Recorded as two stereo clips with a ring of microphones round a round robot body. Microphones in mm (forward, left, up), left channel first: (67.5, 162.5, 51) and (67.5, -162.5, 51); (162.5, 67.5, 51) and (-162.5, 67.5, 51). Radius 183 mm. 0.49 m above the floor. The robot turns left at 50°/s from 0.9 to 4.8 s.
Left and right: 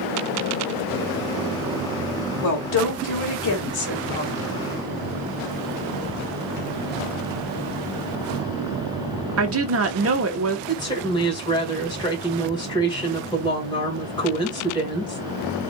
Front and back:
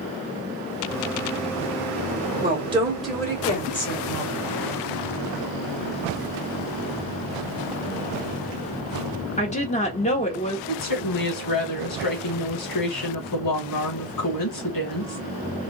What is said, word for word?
Well, don't do it again, said Mom. I did not know it was. It certainly is rather a striking illustration of the long arm of coincidence.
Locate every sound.
2.4 s a woman speaking: 120° left, 3 m; by 4.3 s 25° left, 3 m
9.4 s a woman speaking: 65° right, 1.3 m
10.7 s a woman speaking: 15° left, 2 m